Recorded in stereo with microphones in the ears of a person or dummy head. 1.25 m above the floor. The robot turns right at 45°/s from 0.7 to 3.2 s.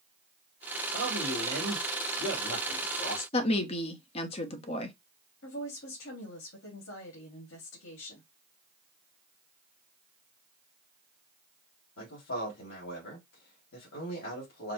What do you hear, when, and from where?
0.9 s a man speaking: 60° right, 1.9 m; by 3.2 s 45° left, 1.9 m
3.3 s a woman speaking: 30° left (ahead or behind), 1.0 m
5.4 s a woman speaking: 65° left (ahead or behind), 2.5 m
12.0 s a man speaking: 65° left (ahead or behind), 3 m